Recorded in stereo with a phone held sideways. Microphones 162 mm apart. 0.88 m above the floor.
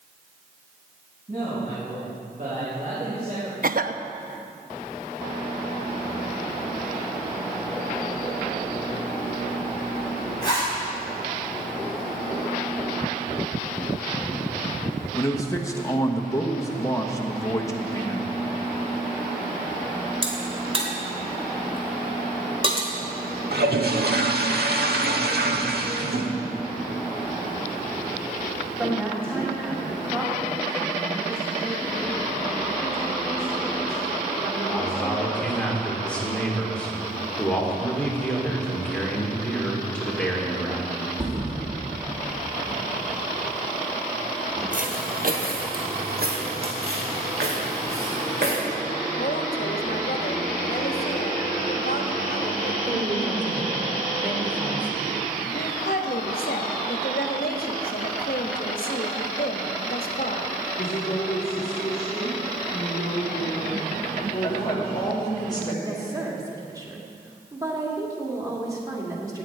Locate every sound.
1.3 s a man speaking: 60° right (ahead or behind), 5.5 m; by 3.5 s 45° right (ahead or behind), 3 m
3.6 s a cough: 60° right (ahead or behind), 0.7 m
10.4 s a zipper: 25° left (ahead or behind), 5 m
15.1 s a man speaking: 20° left (ahead or behind), 1.2 m
20.2 s a crack: 35° right (ahead or behind), 2.5 m
23.5 s a toilet flushing: 80° right, 1.1 m
28.8 s a woman speaking: 15° right (ahead or behind), 2.5 m
34.7 s a man speaking: 5° left (ahead or behind), 2.5 m
41.2 s a thud: 50° right (ahead or behind), 5.5 m
44.7 s footsteps: 55° right (ahead or behind), 1.5 m; by 48.6 s 80° right, 4.5 m
49.2 s a woman speaking: 70° left (ahead or behind), 1.1 m
52.9 s a woman speaking: 10° right (ahead or behind), 2.5 m
55.5 s a woman speaking: 65° left (ahead or behind), 1.2 m
60.8 s a woman speaking: 65° left (ahead or behind), 1.7 m
64.4 s a woman speaking: 25° left (ahead or behind), 3.5 m
65.8 s a woman speaking: 20° right (ahead or behind), 2 m